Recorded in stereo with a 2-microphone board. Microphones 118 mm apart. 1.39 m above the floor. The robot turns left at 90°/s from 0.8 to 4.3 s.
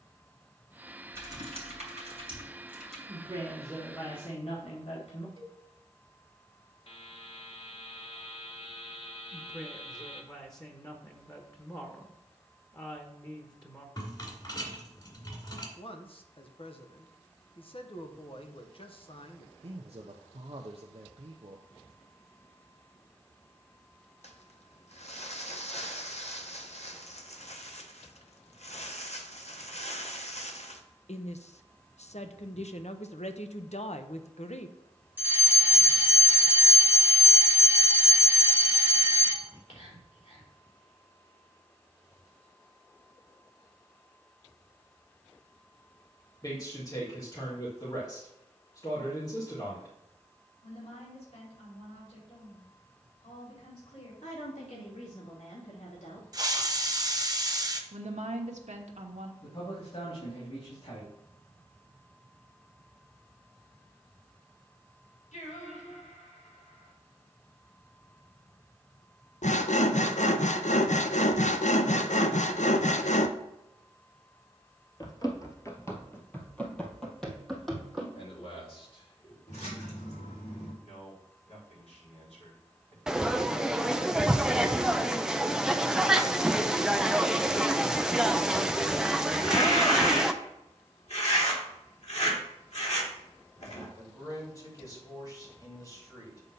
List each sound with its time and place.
1.1 s typing on a keyboard: 20° right, 2.5 m; by 3.0 s 175° left, 2.5 m
3.1 s a woman speaking: 130° right, 1.5 m; by 5.3 s 120° left, 1.5 m
5.4 s a cowbell: 40° right (ahead or behind), 1.7 m
6.9 s a buzzer: 55° left (ahead or behind), 1.0 m
9.3 s a woman speaking: 30° left (ahead or behind), 1.0 m
14.0 s a rattle: 40° left (ahead or behind), 2 m
15.8 s a man speaking: 50° left (ahead or behind), 1.0 m
19.6 s a man speaking: 55° right (ahead or behind), 0.7 m
24.2 s crumpling: 65° left (ahead or behind), 1.0 m
31.1 s a woman speaking: 70° left (ahead or behind), 0.7 m
35.2 s a fire alarm: 15° right (ahead or behind), 1.3 m
39.4 s whispering: 75° left (ahead or behind), 3 m
46.4 s a man speaking: 35° left (ahead or behind), 1.9 m
50.6 s a woman speaking: 70° left (ahead or behind), 4.5 m
54.2 s a woman speaking: 85° left, 2.5 m
56.3 s a hiss: 35° right (ahead or behind), 0.8 m
57.9 s a woman speaking: 85° right, 1.1 m
59.4 s a man speaking: 60° left (ahead or behind), 3 m
65.3 s singing: 85° left, 1.9 m
69.4 s sawing: 85° left, 0.6 m
75.0 s running footsteps: 35° left (ahead or behind), 1.6 m; by 78.0 s centre (ahead or behind), 3 m
78.2 s a man speaking: 50° left (ahead or behind), 3 m
79.5 s a splash: 90° left, 4.5 m
80.8 s a man speaking: 75° left (ahead or behind), 4 m
83.1 s frying: 5° right (ahead or behind), 0.5 m
89.3 s tearing paper: 70° left (ahead or behind), 2.5 m
94.0 s a man speaking: 30° left (ahead or behind), 2.5 m